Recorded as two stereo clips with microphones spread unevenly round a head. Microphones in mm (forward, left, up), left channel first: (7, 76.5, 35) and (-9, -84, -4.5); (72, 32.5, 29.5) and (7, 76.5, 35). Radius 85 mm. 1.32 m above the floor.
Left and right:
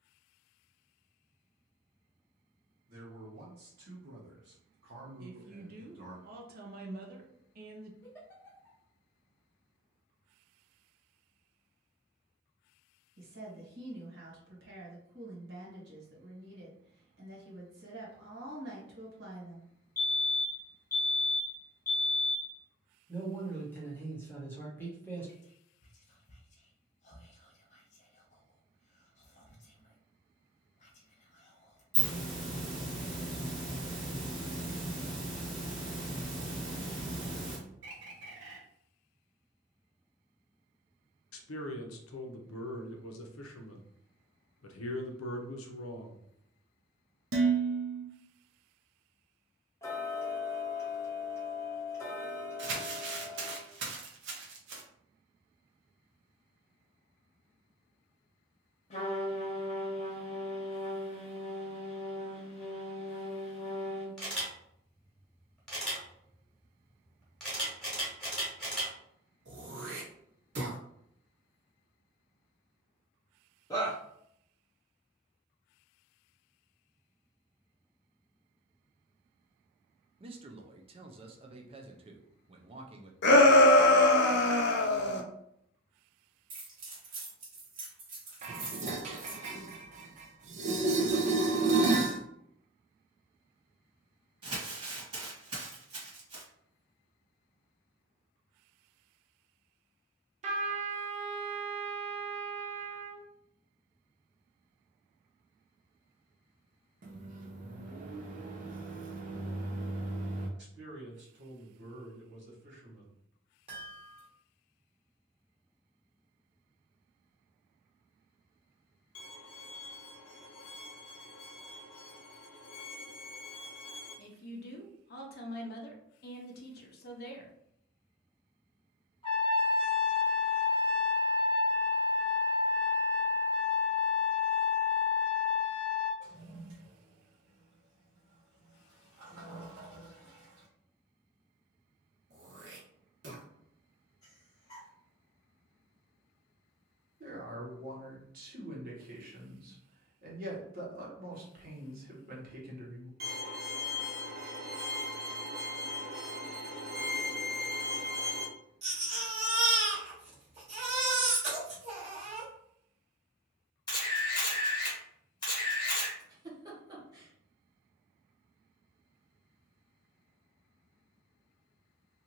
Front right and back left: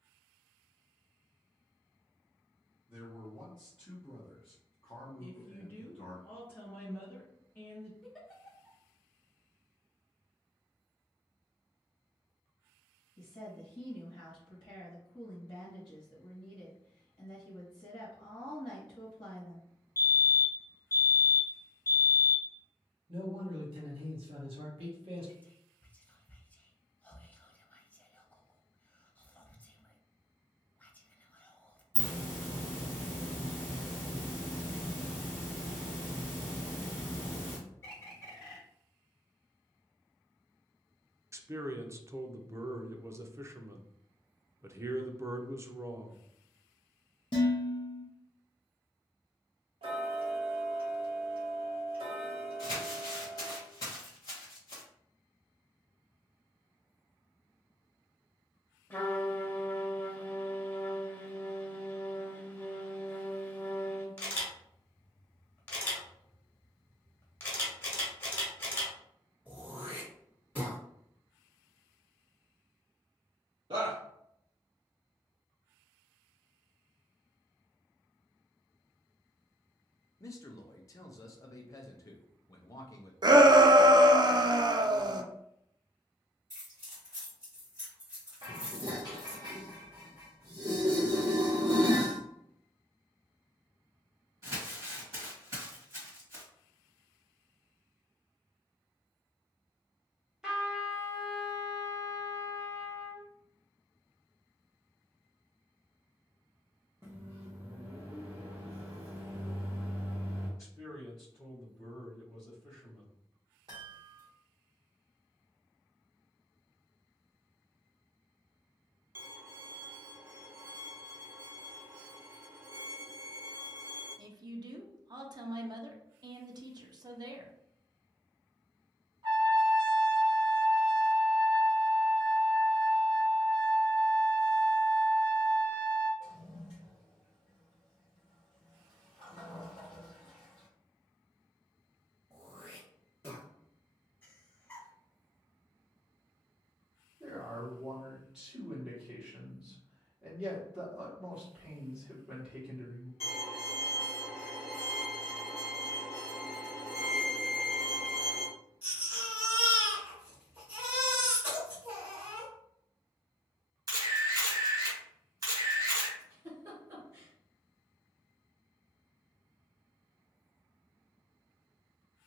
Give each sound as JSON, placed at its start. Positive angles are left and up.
{"t": 2.9, "sound": "a man speaking", "azimuth_deg": -140, "distance_m": 1.5}
{"t": 5.2, "sound": "a woman speaking", "azimuth_deg": -100, "distance_m": 0.7}
{"t": 8.0, "sound": "a giggle", "azimuth_deg": 55, "distance_m": 0.8}
{"t": 13.2, "sound": "a woman speaking", "azimuth_deg": -85, "distance_m": 1.6}
{"t": 20.0, "sound": "a fire alarm", "azimuth_deg": -5, "distance_m": 1.1}
{"t": 23.1, "sound": "a man speaking", "azimuth_deg": 160, "distance_m": 1.0}
{"t": 25.4, "sound": "whispering", "azimuth_deg": 40, "distance_m": 0.9}
{"t": 31.9, "sound": "a hiss", "azimuth_deg": -100, "distance_m": 1.3}
{"t": 37.8, "sound": "a bird", "azimuth_deg": -105, "distance_m": 1.0}
{"t": 41.3, "sound": "a man speaking", "azimuth_deg": 90, "distance_m": 0.6}
{"t": 47.3, "sound": "dishes clattering", "azimuth_deg": -90, "distance_m": 0.7}
{"t": 49.8, "sound": "ticking", "azimuth_deg": 155, "distance_m": 0.8}
{"t": 52.6, "sound": "crumpling", "azimuth_deg": -95, "distance_m": 0.9}
{"t": 58.9, "sound": "a trumpet", "azimuth_deg": 30, "distance_m": 0.8}
{"t": 64.2, "sound": "a camera shutter", "azimuth_deg": 15, "distance_m": 1.3}
{"t": 69.5, "sound": "throat clearing", "azimuth_deg": -115, "distance_m": 1.6}
{"t": 73.7, "sound": "a shout", "azimuth_deg": 160, "distance_m": 0.7}
{"t": 80.2, "sound": "a man speaking", "azimuth_deg": -65, "distance_m": 0.5}
{"t": 83.2, "sound": "a shout", "azimuth_deg": 115, "distance_m": 0.6}
{"t": 86.5, "sound": "keys jangling", "azimuth_deg": -140, "distance_m": 1.3}
{"t": 88.4, "sound": "dishes clattering", "azimuth_deg": -150, "distance_m": 0.5}
{"t": 94.4, "sound": "crumpling", "azimuth_deg": -150, "distance_m": 1.8}
{"t": 100.4, "sound": "a trumpet", "azimuth_deg": -140, "distance_m": 0.8}
{"t": 107.0, "sound": "a microwave", "azimuth_deg": -145, "distance_m": 0.6}
{"t": 110.6, "sound": "a man speaking", "azimuth_deg": -95, "distance_m": 1.5}
{"t": 113.7, "sound": "a chime", "azimuth_deg": -150, "distance_m": 1.3}
{"t": 119.2, "sound": "a violin", "azimuth_deg": 80, "distance_m": 0.6}
{"t": 124.2, "sound": "a woman speaking", "azimuth_deg": 120, "distance_m": 0.7}
{"t": 129.2, "sound": "a trumpet", "azimuth_deg": 150, "distance_m": 0.9}
{"t": 136.2, "sound": "a toilet flushing", "azimuth_deg": -80, "distance_m": 1.4}
{"t": 142.3, "sound": "throat clearing", "azimuth_deg": -110, "distance_m": 1.0}
{"t": 144.2, "sound": "breathing", "azimuth_deg": 30, "distance_m": 1.1}
{"t": 147.2, "sound": "a man speaking", "azimuth_deg": -130, "distance_m": 1.3}
{"t": 153.2, "sound": "a violin", "azimuth_deg": -95, "distance_m": 1.4}
{"t": 158.8, "sound": "a baby crying", "azimuth_deg": -150, "distance_m": 1.2}
{"t": 163.9, "sound": "a camera shutter", "azimuth_deg": 130, "distance_m": 1.4}
{"t": 166.2, "sound": "a giggle", "azimuth_deg": -155, "distance_m": 1.0}